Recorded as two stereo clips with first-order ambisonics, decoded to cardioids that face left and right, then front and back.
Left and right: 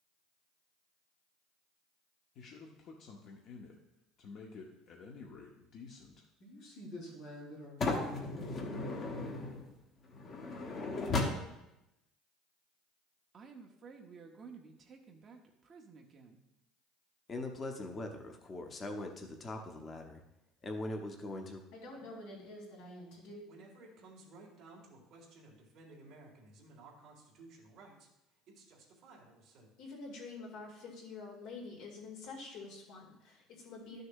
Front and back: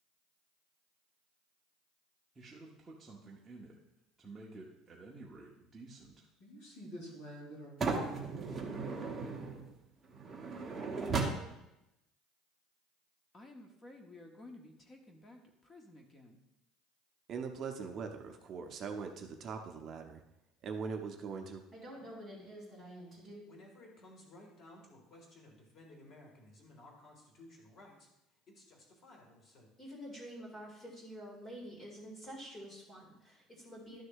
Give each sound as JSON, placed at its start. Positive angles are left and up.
{"t": 2.4, "sound": "a man speaking", "azimuth_deg": 110, "distance_m": 0.8}
{"t": 6.4, "sound": "a man speaking", "azimuth_deg": 40, "distance_m": 5.0}
{"t": 7.8, "sound": "a sliding door", "azimuth_deg": 120, "distance_m": 1.0}
{"t": 13.3, "sound": "a woman speaking", "azimuth_deg": -50, "distance_m": 0.8}
{"t": 17.3, "sound": "a man speaking", "azimuth_deg": 150, "distance_m": 0.8}
{"t": 21.7, "sound": "a woman speaking", "azimuth_deg": 85, "distance_m": 3.5}
{"t": 23.4, "sound": "a man speaking", "azimuth_deg": -50, "distance_m": 2.0}
{"t": 29.8, "sound": "a woman speaking", "azimuth_deg": 70, "distance_m": 2.0}